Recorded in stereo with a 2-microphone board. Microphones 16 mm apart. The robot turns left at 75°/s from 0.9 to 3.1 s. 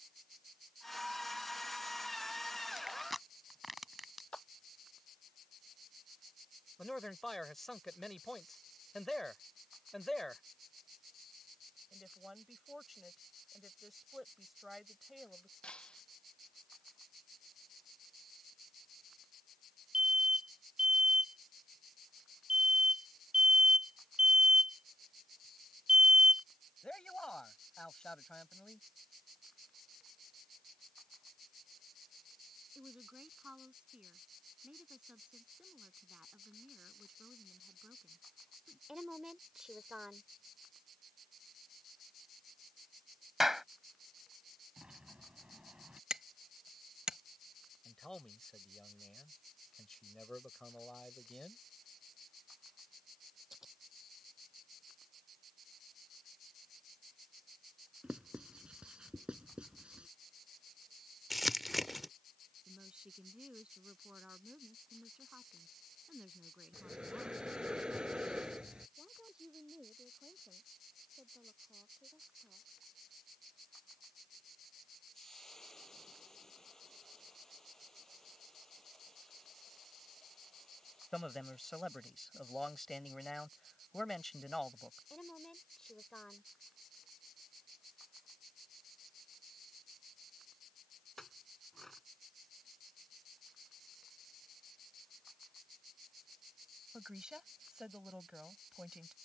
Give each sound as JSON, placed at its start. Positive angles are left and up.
{"t": 2.8, "sound": "crushing", "side_deg": -25}
{"t": 4.3, "sound": "a clap", "side_deg": 75}
{"t": 6.8, "sound": "a man speaking", "side_deg": 20}
{"t": 11.9, "sound": "a woman speaking", "side_deg": -10}
{"t": 15.6, "sound": "breaking glass", "side_deg": 80}
{"t": 19.9, "sound": "an alarm", "side_deg": -50}
{"t": 26.8, "sound": "a man speaking", "side_deg": 55}
{"t": 32.8, "sound": "a woman speaking", "side_deg": -75}
{"t": 38.9, "sound": "a woman speaking", "side_deg": -40}
{"t": 43.4, "sound": "a clap", "side_deg": -15}
{"t": 44.8, "sound": "a sliding door", "side_deg": -65}
{"t": 46.1, "sound": "hammering", "side_deg": -45}
{"t": 47.9, "sound": "a man speaking", "side_deg": 35}
{"t": 53.5, "sound": "scissors", "side_deg": -25}
{"t": 58.0, "sound": "writing", "side_deg": -85}
{"t": 61.3, "sound": "crumpling", "side_deg": -10}
{"t": 62.7, "sound": "a woman speaking", "side_deg": -75}
{"t": 66.7, "sound": "breathing", "side_deg": -65}
{"t": 69.0, "sound": "a woman speaking", "side_deg": -35}
{"t": 75.1, "sound": "frying", "side_deg": 30}
{"t": 81.1, "sound": "a man speaking", "side_deg": 20}
{"t": 85.1, "sound": "a woman speaking", "side_deg": 40}
{"t": 91.2, "sound": "a clink", "side_deg": 20}
{"t": 96.9, "sound": "a woman speaking", "side_deg": -45}